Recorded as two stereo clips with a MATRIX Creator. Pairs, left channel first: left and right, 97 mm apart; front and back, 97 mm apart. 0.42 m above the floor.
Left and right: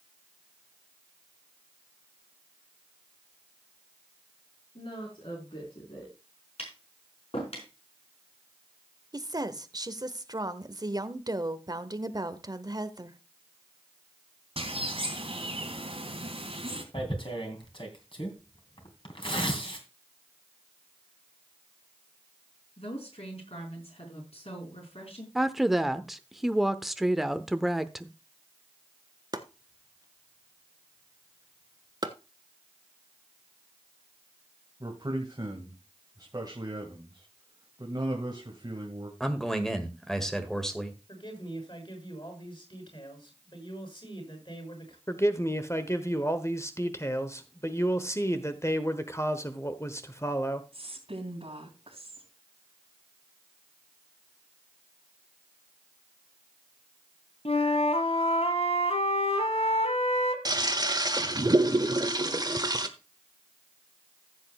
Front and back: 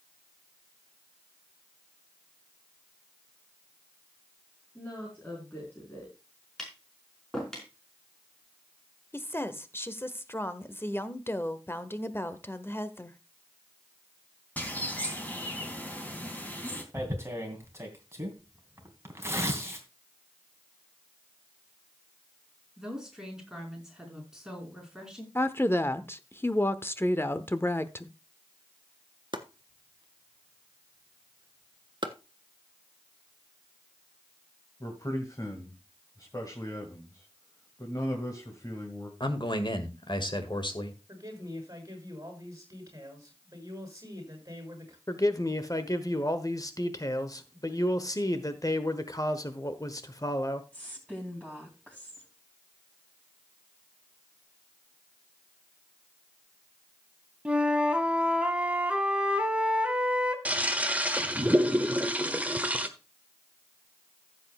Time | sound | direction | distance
4.8 | a woman speaking | 70° left | 5 m
6.6 | tapping | 85° left | 5 m
9.1 | a woman speaking | 60° right | 1.1 m
14.6 | a bird | 75° right | 3.5 m
16.9 | tearing paper | 120° left | 2.5 m
22.8 | a woman speaking | 95° left | 5 m
25.4 | a woman speaking | 5° right | 0.7 m
29.3 | chopping | 140° right | 1.1 m
34.8 | a man speaking | 50° right | 2 m
39.2 | a man speaking | 5° left | 1.9 m
41.1 | a man speaking | 125° left | 6.5 m
45.1 | a man speaking | 40° left | 1.2 m
50.7 | a woman speaking | 75° right | 3.5 m
57.5 | a flute | 100° left | 1.4 m
60.5 | a toilet flushing | 110° right | 1.1 m